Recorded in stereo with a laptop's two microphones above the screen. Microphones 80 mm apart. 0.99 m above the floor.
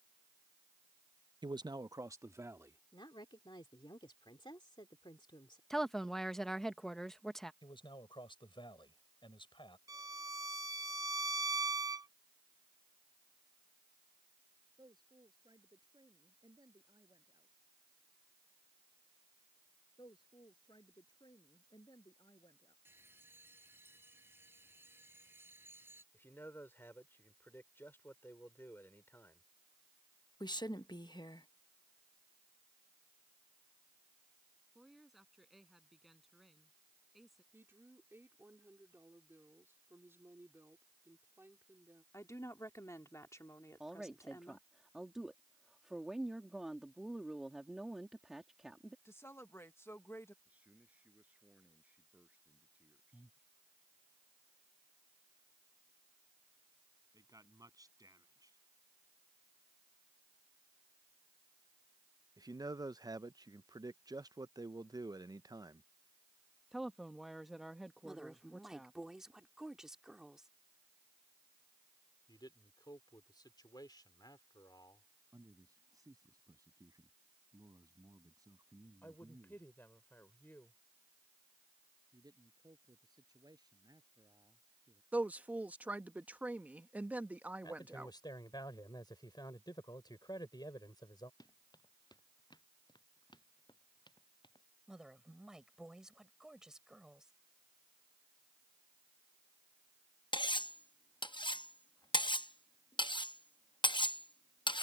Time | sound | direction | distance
1.4 | a man speaking | 60° right (ahead or behind) | ?
2.9 | a woman speaking | 70° left (ahead or behind) | ?
5.7 | a woman speaking | 5° left (ahead or behind) | ?
7.6 | a man speaking | 85° left | ?
9.9 | a violin | 45° right (ahead or behind) | ?
14.8 | a woman speaking | 55° right (ahead or behind) | ?
20.0 | a woman speaking | 60° left (ahead or behind) | ?
22.9 | a bell | 30° right (ahead or behind) | ?
26.1 | a man speaking | 25° left (ahead or behind) | ?
30.4 | a woman speaking | 60° left (ahead or behind) | ?
34.8 | a woman speaking | centre (ahead or behind) | ?
37.5 | a woman speaking | 30° right (ahead or behind) | ?
42.1 | a woman speaking | 40° left (ahead or behind) | ?
43.8 | a woman speaking | 5° right (ahead or behind) | ?
49.0 | a woman speaking | 30° left (ahead or behind) | ?
50.5 | a man speaking | 15° right (ahead or behind) | ?
53.1 | breathing | 30° left (ahead or behind) | ?
57.1 | a man speaking | 45° right (ahead or behind) | ?
62.4 | a man speaking | 50° right (ahead or behind) | ?
66.7 | a woman speaking | centre (ahead or behind) | ?
68.0 | a woman speaking | 5° right (ahead or behind) | ?
72.3 | a man speaking | 55° left (ahead or behind) | ?
75.3 | a man speaking | 45° right (ahead or behind) | ?
79.0 | a woman speaking | 25° left (ahead or behind) | ?
82.1 | a man speaking | 50° right (ahead or behind) | ?
85.1 | a woman speaking | 20° right (ahead or behind) | ?
87.6 | a man speaking | 55° left (ahead or behind) | ?
91.4 | running footsteps | 50° left (ahead or behind) | ?
94.9 | a woman speaking | 5° right (ahead or behind) | ?
100.3 | cutlery clinking | 70° left (ahead or behind) | ?